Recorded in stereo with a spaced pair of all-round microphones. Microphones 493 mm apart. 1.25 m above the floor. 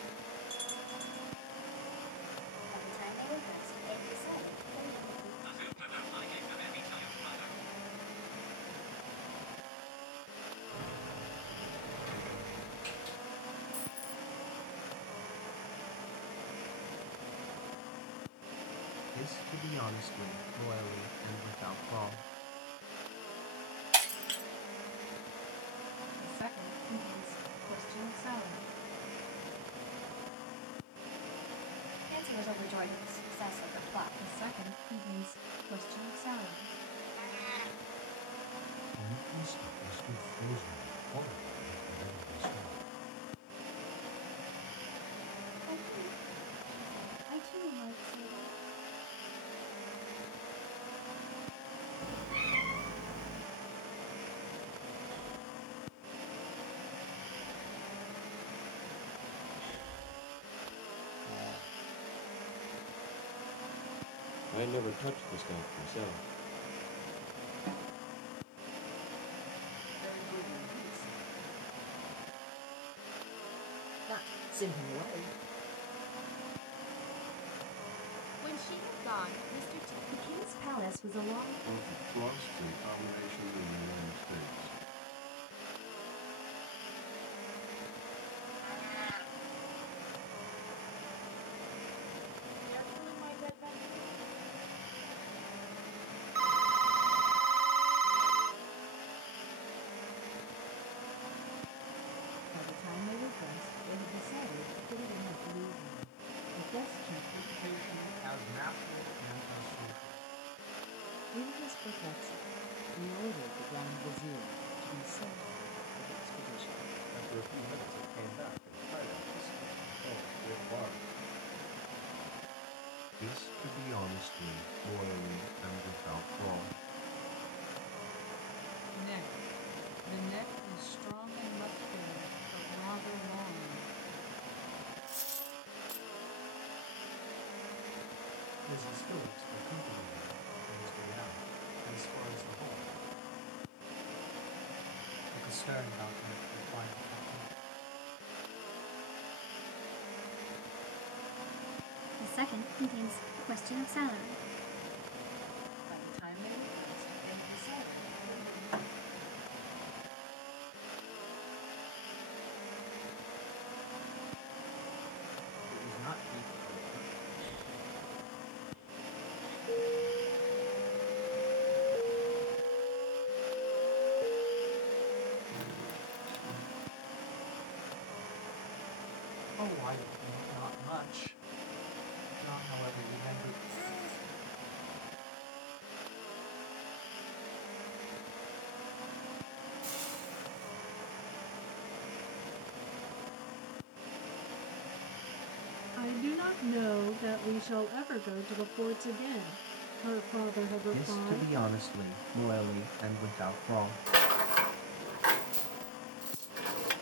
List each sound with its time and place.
0.5 s a bell: 55° right (ahead or behind), 2 m
2.7 s a woman speaking: 65° right (ahead or behind), 2.5 m
5.4 s whispering: 35° right (ahead or behind), 1.4 m
10.7 s a sliding door: 65° right (ahead or behind), 2 m
13.7 s a dropped coin: 30° left (ahead or behind), 0.6 m
19.1 s a man speaking: 40° left (ahead or behind), 0.6 m
23.9 s breaking glass: 60° right (ahead or behind), 1.2 m
26.2 s a woman speaking: 50° right (ahead or behind), 1.6 m
32.1 s a woman speaking: 60° right (ahead or behind), 2.0 m
34.2 s a woman speaking: 80° right, 1.3 m
37.2 s a cat meowing: 35° right (ahead or behind), 0.7 m
39.0 s a man speaking: 80° right, 2 m
42.4 s a thud: 55° right (ahead or behind), 2 m
45.6 s a woman speaking: 80° right, 3 m
52.0 s a cat meowing: 25° right (ahead or behind), 0.7 m
55.1 s breathing: 55° right (ahead or behind), 1.1 m
61.2 s a squeak: 60° right (ahead or behind), 1.8 m
64.5 s a man speaking: 15° left (ahead or behind), 0.8 m
67.7 s a snare drum: 50° right (ahead or behind), 0.9 m
70.0 s a man speaking: 60° right (ahead or behind), 2.5 m
74.1 s a man speaking: 10° right (ahead or behind), 1.1 m
78.4 s a woman speaking: 35° left (ahead or behind), 0.6 m
80.1 s a woman speaking: 25° right (ahead or behind), 1.6 m
81.7 s a man speaking: 55° right (ahead or behind), 1.4 m
88.6 s a cat meowing: 65° right (ahead or behind), 2.0 m
92.7 s a woman speaking: 85° right, 3 m
96.3 s a phone ringing: 45° right (ahead or behind), 0.6 m
102.5 s a woman speaking: 50° right (ahead or behind), 0.9 m
107.3 s a man speaking: 70° right (ahead or behind), 3 m
111.3 s a woman speaking: 10° left (ahead or behind), 0.5 m
117.1 s a man speaking: 70° right (ahead or behind), 1.3 m
123.2 s a man speaking: 40° left (ahead or behind), 1.0 m
128.9 s a woman speaking: 45° left (ahead or behind), 0.7 m
135.1 s a dropped coin: 40° right (ahead or behind), 1.6 m
138.7 s a man speaking: 45° right (ahead or behind), 1.7 m
145.3 s a man speaking: 70° right (ahead or behind), 1.2 m
152.2 s a woman speaking: 25° right (ahead or behind), 0.7 m
155.9 s a woman speaking: 65° right (ahead or behind), 3 m
158.7 s a thud: 55° right (ahead or behind), 1.4 m
165.7 s a man speaking: 5° left (ahead or behind), 1.0 m
167.4 s breathing: 50° right (ahead or behind), 0.8 m
169.7 s an alarm: 20° left (ahead or behind), 0.9 m
175.5 s dripping: 50° right (ahead or behind), 0.7 m
179.6 s a woman speaking: 60° right (ahead or behind), 2.0 m
183.7 s a squeak: 30° left (ahead or behind), 0.6 m
189.8 s frying: 85° right, 1.1 m
196.0 s a woman speaking: 30° right (ahead or behind), 1.0 m
200.9 s a man speaking: 70° right (ahead or behind), 0.9 m
204.1 s a rattle: 30° right (ahead or behind), 1.2 m